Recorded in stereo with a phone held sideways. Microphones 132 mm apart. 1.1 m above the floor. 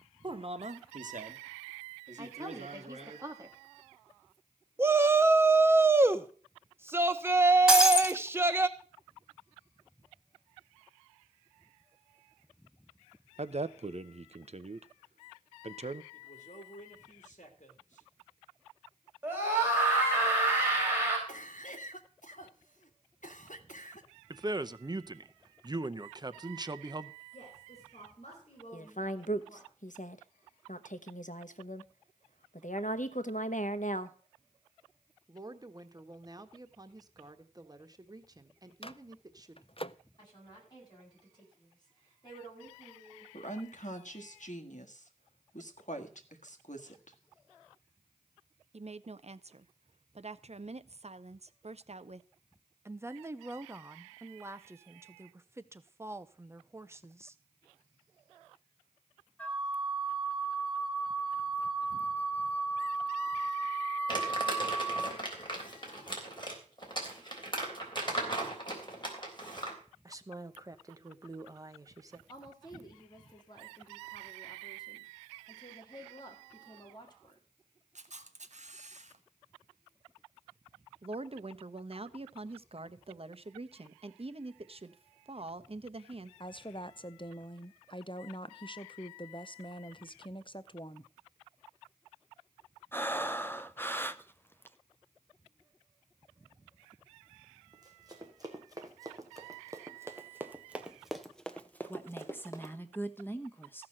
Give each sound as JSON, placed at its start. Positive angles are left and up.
{"t": 0.2, "sound": "a man speaking", "side_deg": -35, "distance_m": 1.2}
{"t": 2.2, "sound": "a woman speaking", "side_deg": -25, "distance_m": 2.0}
{"t": 4.8, "sound": "a shout", "side_deg": -20, "distance_m": 1.1}
{"t": 7.7, "sound": "breaking glass", "side_deg": -5, "distance_m": 1.7}
{"t": 13.4, "sound": "a man speaking", "side_deg": -55, "distance_m": 0.7}
{"t": 16.1, "sound": "a man speaking", "side_deg": 60, "distance_m": 2.5}
{"t": 19.2, "sound": "a scream", "side_deg": -15, "distance_m": 4.5}
{"t": 21.3, "sound": "a cough", "side_deg": 75, "distance_m": 1.8}
{"t": 24.3, "sound": "a man speaking", "side_deg": -30, "distance_m": 0.6}
{"t": 27.3, "sound": "a woman speaking", "side_deg": 55, "distance_m": 5.0}
{"t": 28.7, "sound": "a woman speaking", "side_deg": 70, "distance_m": 1.0}
{"t": 35.3, "sound": "a woman speaking", "side_deg": -30, "distance_m": 1.2}
{"t": 38.8, "sound": "a microwave", "side_deg": 45, "distance_m": 0.5}
{"t": 40.2, "sound": "a woman speaking", "side_deg": 35, "distance_m": 8.5}
{"t": 43.3, "sound": "a woman speaking", "side_deg": 70, "distance_m": 1.7}
{"t": 48.7, "sound": "a woman speaking", "side_deg": -55, "distance_m": 0.6}
{"t": 52.9, "sound": "a woman speaking", "side_deg": -20, "distance_m": 0.7}
{"t": 59.4, "sound": "a flute", "side_deg": 10, "distance_m": 2.0}
{"t": 64.1, "sound": "crumpling", "side_deg": 35, "distance_m": 3.5}
{"t": 70.0, "sound": "a woman speaking", "side_deg": -25, "distance_m": 1.1}
{"t": 72.3, "sound": "a woman speaking", "side_deg": 30, "distance_m": 2.5}
{"t": 78.0, "sound": "a camera shutter", "side_deg": -60, "distance_m": 1.1}
{"t": 81.0, "sound": "a woman speaking", "side_deg": -50, "distance_m": 0.8}
{"t": 86.4, "sound": "a woman speaking", "side_deg": 40, "distance_m": 0.6}
{"t": 92.9, "sound": "breathing", "side_deg": 15, "distance_m": 0.5}
{"t": 97.7, "sound": "running footsteps", "side_deg": -30, "distance_m": 3.0}
{"t": 101.9, "sound": "a woman speaking", "side_deg": 15, "distance_m": 1.1}